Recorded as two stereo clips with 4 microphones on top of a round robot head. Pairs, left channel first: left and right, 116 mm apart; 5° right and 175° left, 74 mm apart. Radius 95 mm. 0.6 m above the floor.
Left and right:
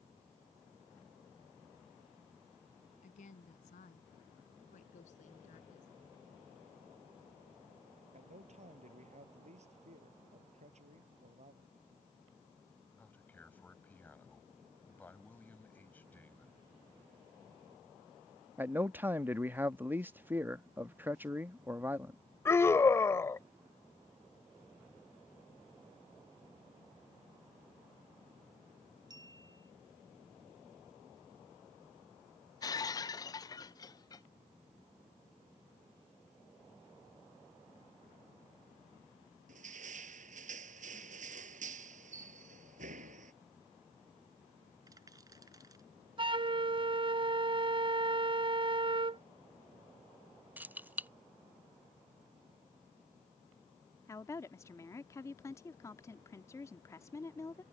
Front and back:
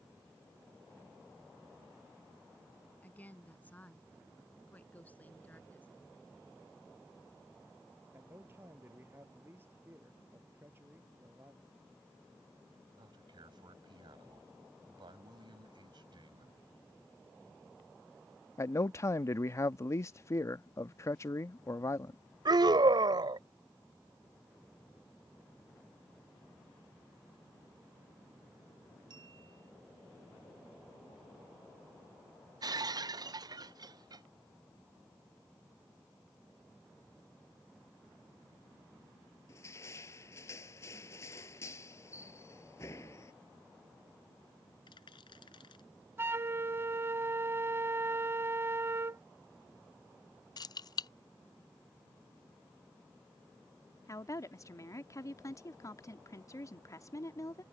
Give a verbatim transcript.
Again, that sigh, quite ghostly in the darkness. At no time did we have the least fear of treachery or rivalry. How to Care for a Piano by William H. Damon. At no time did we have the least fear of treachery or violence. How about it, Mister Merrick? Have you plenty of competent printers and pressmen at Millville?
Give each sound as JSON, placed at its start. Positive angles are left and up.
{"t": 3.0, "sound": "a woman speaking", "azimuth_deg": 65}
{"t": 8.1, "sound": "a man speaking", "azimuth_deg": -115}
{"t": 13.0, "sound": "a man speaking", "azimuth_deg": 165}
{"t": 18.6, "sound": "a man speaking", "azimuth_deg": -25}
{"t": 22.4, "sound": "a scream", "azimuth_deg": 160}
{"t": 29.1, "sound": "a clink", "azimuth_deg": -145}
{"t": 32.6, "sound": "breaking glass", "azimuth_deg": 150}
{"t": 39.5, "sound": "crushing", "azimuth_deg": -65}
{"t": 44.9, "sound": "a rattle", "azimuth_deg": -25}
{"t": 46.2, "sound": "a flute", "azimuth_deg": -125}
{"t": 50.6, "sound": "keys jangling", "azimuth_deg": -15}
{"t": 54.1, "sound": "a woman speaking", "azimuth_deg": 30}